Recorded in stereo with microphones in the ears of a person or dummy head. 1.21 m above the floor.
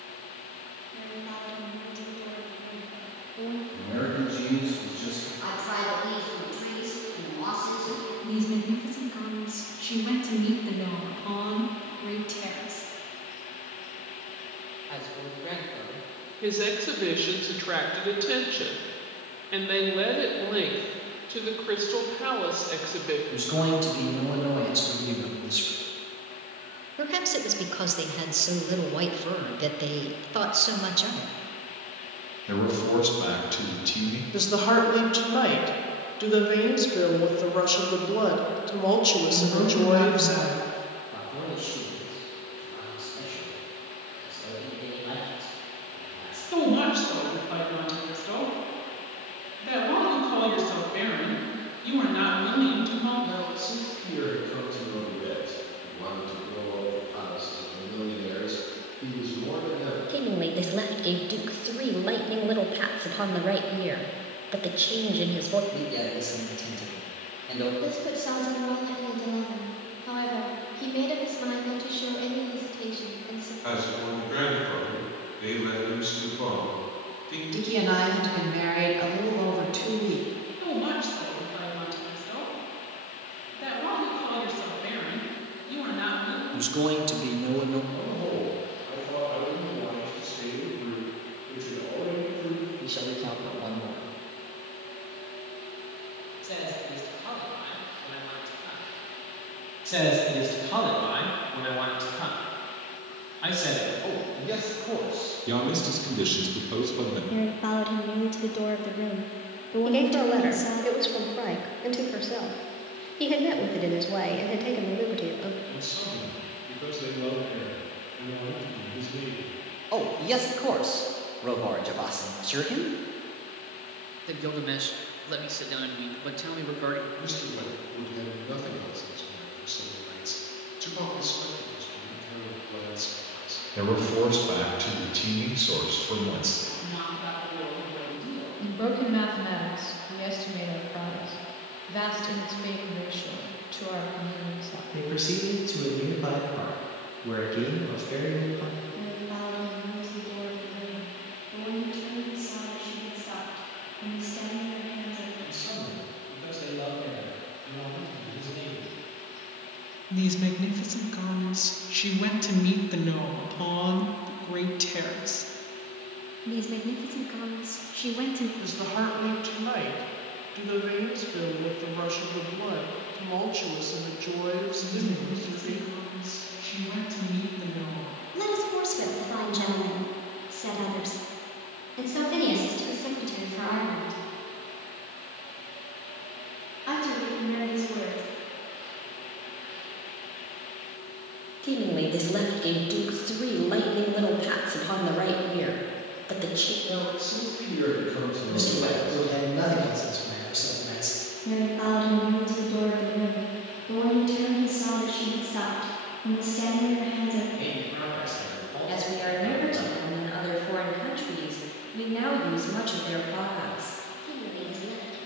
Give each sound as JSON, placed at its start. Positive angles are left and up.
{"t": 0.9, "sound": "a woman speaking", "side_deg": 40, "distance_m": 2.0}
{"t": 3.7, "sound": "a man speaking", "side_deg": 50, "distance_m": 1.7}
{"t": 5.4, "sound": "a woman speaking", "side_deg": 75, "distance_m": 1.3}
{"t": 8.2, "sound": "a woman speaking", "side_deg": 50, "distance_m": 1.1}
{"t": 14.9, "sound": "a man speaking", "side_deg": 20, "distance_m": 1.1}
{"t": 16.4, "sound": "a woman speaking", "side_deg": -10, "distance_m": 0.7}
{"t": 23.3, "sound": "a man speaking", "side_deg": 20, "distance_m": 1.4}
{"t": 27.0, "sound": "a woman speaking", "side_deg": -40, "distance_m": 0.5}
{"t": 32.5, "sound": "a man speaking", "side_deg": 80, "distance_m": 1.0}
{"t": 34.3, "sound": "a woman speaking", "side_deg": 25, "distance_m": 0.7}
{"t": 39.3, "sound": "a woman speaking", "side_deg": 80, "distance_m": 1.1}
{"t": 41.1, "sound": "a man speaking", "side_deg": 75, "distance_m": 1.4}
{"t": 46.5, "sound": "a woman speaking", "side_deg": 55, "distance_m": 1.6}
{"t": 53.2, "sound": "a man speaking", "side_deg": 25, "distance_m": 2.0}
{"t": 60.1, "sound": "a woman speaking", "side_deg": -10, "distance_m": 0.6}
{"t": 65.7, "sound": "a man speaking", "side_deg": 25, "distance_m": 1.1}
{"t": 67.8, "sound": "a woman speaking", "side_deg": 25, "distance_m": 0.8}
{"t": 73.6, "sound": "a man speaking", "side_deg": 70, "distance_m": 1.9}
{"t": 77.5, "sound": "a woman speaking", "side_deg": -70, "distance_m": 0.8}
{"t": 80.6, "sound": "a woman speaking", "side_deg": 65, "distance_m": 1.3}
{"t": 86.5, "sound": "a man speaking", "side_deg": -35, "distance_m": 0.6}
{"t": 87.9, "sound": "a man speaking", "side_deg": 70, "distance_m": 1.6}
{"t": 92.8, "sound": "a man speaking", "side_deg": -20, "distance_m": 0.9}
{"t": 96.4, "sound": "a man speaking", "side_deg": 85, "distance_m": 1.8}
{"t": 99.8, "sound": "a man speaking", "side_deg": 15, "distance_m": 1.5}
{"t": 104.0, "sound": "a man speaking", "side_deg": 15, "distance_m": 0.7}
{"t": 105.5, "sound": "a man speaking", "side_deg": -20, "distance_m": 0.7}
{"t": 107.3, "sound": "a woman speaking", "side_deg": 40, "distance_m": 0.5}
{"t": 109.8, "sound": "a woman speaking", "side_deg": 5, "distance_m": 0.6}
{"t": 115.7, "sound": "a man speaking", "side_deg": 80, "distance_m": 1.7}
{"t": 119.9, "sound": "a man speaking", "side_deg": 0, "distance_m": 0.6}
{"t": 124.3, "sound": "a man speaking", "side_deg": -70, "distance_m": 0.6}
{"t": 127.2, "sound": "a man speaking", "side_deg": 60, "distance_m": 1.2}
{"t": 133.8, "sound": "a man speaking", "side_deg": -15, "distance_m": 0.8}
{"t": 136.6, "sound": "a woman speaking", "side_deg": 25, "distance_m": 2.0}
{"t": 138.6, "sound": "a woman speaking", "side_deg": 20, "distance_m": 1.0}
{"t": 144.9, "sound": "a man speaking", "side_deg": 15, "distance_m": 1.3}
{"t": 148.9, "sound": "a woman speaking", "side_deg": 25, "distance_m": 1.7}
{"t": 155.4, "sound": "a man speaking", "side_deg": 80, "distance_m": 2.5}
{"t": 160.1, "sound": "a woman speaking", "side_deg": 45, "distance_m": 0.6}
{"t": 166.4, "sound": "a woman speaking", "side_deg": 10, "distance_m": 0.5}
{"t": 168.6, "sound": "a woman speaking", "side_deg": -60, "distance_m": 0.8}
{"t": 174.8, "sound": "a woman speaking", "side_deg": 75, "distance_m": 2.0}
{"t": 178.3, "sound": "a woman speaking", "side_deg": 65, "distance_m": 1.2}
{"t": 182.0, "sound": "a woman speaking", "side_deg": 75, "distance_m": 2.0}
{"t": 186.9, "sound": "a woman speaking", "side_deg": 65, "distance_m": 2.0}
{"t": 191.6, "sound": "a woman speaking", "side_deg": 15, "distance_m": 0.8}
{"t": 196.8, "sound": "a man speaking", "side_deg": 75, "distance_m": 2.0}
{"t": 198.5, "sound": "a man speaking", "side_deg": 65, "distance_m": 2.0}
{"t": 201.4, "sound": "a woman speaking", "side_deg": 65, "distance_m": 1.3}
{"t": 207.5, "sound": "a man speaking", "side_deg": 80, "distance_m": 1.3}
{"t": 208.9, "sound": "a woman speaking", "side_deg": 30, "distance_m": 1.7}
{"t": 214.2, "sound": "a woman speaking", "side_deg": 65, "distance_m": 1.6}